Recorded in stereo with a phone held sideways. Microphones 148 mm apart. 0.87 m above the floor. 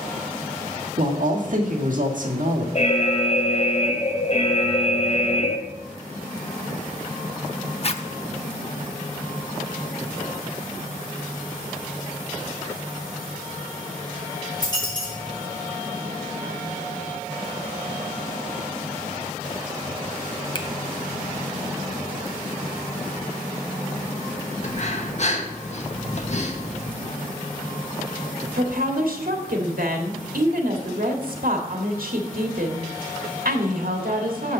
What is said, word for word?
While all thinking results in knowledge, the pallor struck him then, even as the red spot on the cheek deepened, and he held out his arm.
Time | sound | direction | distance
1.0 | a man speaking | 65° right (ahead or behind) | 1.8 m
2.8 | an alarm | 45° left (ahead or behind) | 0.9 m
7.8 | a zipper | 45° left (ahead or behind) | 0.7 m
14.6 | a dropped coin | 25° left (ahead or behind) | 4.5 m
20.6 | a finger snap | 30° left (ahead or behind) | 0.8 m
24.6 | breathing | 50° left (ahead or behind) | 1.0 m
28.6 | a woman speaking | 80° right | 1.7 m